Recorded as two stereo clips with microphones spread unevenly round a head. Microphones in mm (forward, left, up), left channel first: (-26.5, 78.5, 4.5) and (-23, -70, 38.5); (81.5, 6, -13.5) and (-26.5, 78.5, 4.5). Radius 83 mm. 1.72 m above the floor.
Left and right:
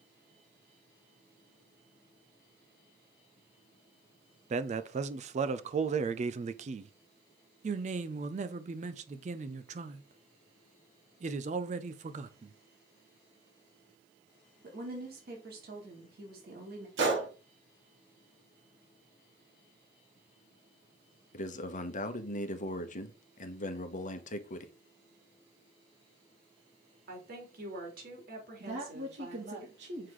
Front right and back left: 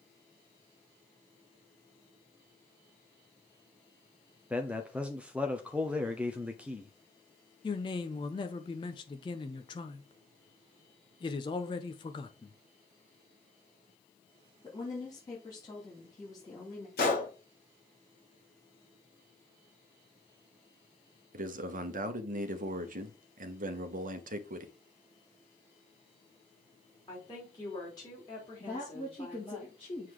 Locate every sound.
4.5 s a man speaking: 135° right, 0.6 m
7.6 s a man speaking: 95° right, 0.7 m
14.6 s a woman speaking: 105° right, 2.5 m
17.0 s a gunshot: 70° right, 2.5 m
21.3 s a man speaking: 130° left, 0.9 m
27.1 s a woman speaking: 105° right, 3 m
28.6 s a woman speaking: 95° right, 2.5 m